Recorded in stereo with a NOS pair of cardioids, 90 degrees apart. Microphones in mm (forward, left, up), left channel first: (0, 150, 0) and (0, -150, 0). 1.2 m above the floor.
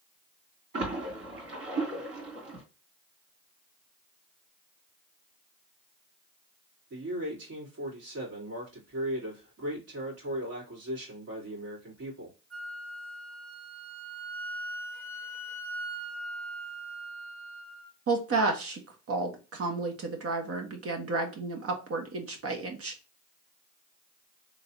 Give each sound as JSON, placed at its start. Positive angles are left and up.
{"t": 0.7, "sound": "a splash", "azimuth_deg": -55, "distance_m": 3.0}
{"t": 6.9, "sound": "a man speaking", "azimuth_deg": -60, "distance_m": 3.0}
{"t": 12.5, "sound": "a flute", "azimuth_deg": 5, "distance_m": 1.8}
{"t": 18.1, "sound": "a woman speaking", "azimuth_deg": -50, "distance_m": 1.5}